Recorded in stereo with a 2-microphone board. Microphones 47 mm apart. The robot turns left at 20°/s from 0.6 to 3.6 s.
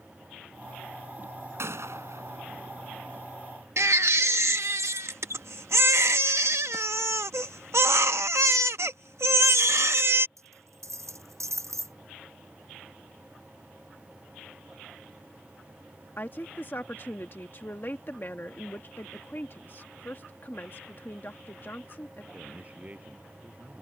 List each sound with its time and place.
1.6 s a gunshot: 65° right (ahead or behind); by 3.3 s 70° right (ahead or behind)
3.8 s a baby crying: 65° right (ahead or behind)
10.4 s a dropped coin: 80° right
16.2 s a woman speaking: 45° left (ahead or behind)
22.3 s a man speaking: 30° right (ahead or behind)